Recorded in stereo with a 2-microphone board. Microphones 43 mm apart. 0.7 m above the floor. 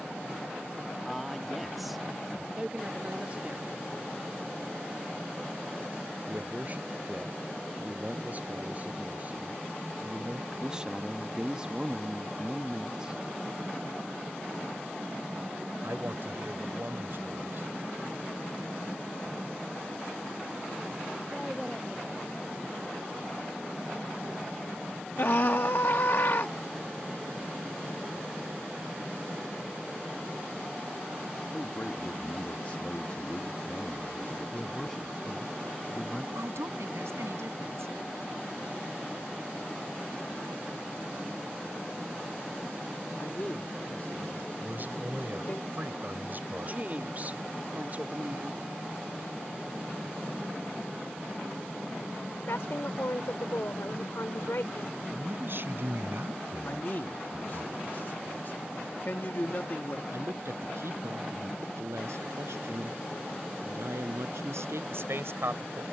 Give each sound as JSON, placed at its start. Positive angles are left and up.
{"t": 1.1, "sound": "a man speaking", "side_deg": 0}
{"t": 2.6, "sound": "a man speaking", "side_deg": -35}
{"t": 6.3, "sound": "a man speaking", "side_deg": -35}
{"t": 10.5, "sound": "a man speaking", "side_deg": -20}
{"t": 15.8, "sound": "a man speaking", "side_deg": -60}
{"t": 21.3, "sound": "a woman speaking", "side_deg": -5}
{"t": 25.2, "sound": "a scream", "side_deg": 55}
{"t": 31.5, "sound": "a man speaking", "side_deg": 35}
{"t": 34.5, "sound": "a man speaking", "side_deg": 10}
{"t": 36.4, "sound": "a woman speaking", "side_deg": -80}
{"t": 43.2, "sound": "a man speaking", "side_deg": 40}
{"t": 44.6, "sound": "a man speaking", "side_deg": -45}
{"t": 46.7, "sound": "a woman speaking", "side_deg": -40}
{"t": 52.5, "sound": "a woman speaking", "side_deg": 70}
{"t": 55.1, "sound": "a man speaking", "side_deg": -55}
{"t": 56.6, "sound": "a man speaking", "side_deg": 45}
{"t": 60.1, "sound": "a woman speaking", "side_deg": -80}
{"t": 64.9, "sound": "a man speaking", "side_deg": -70}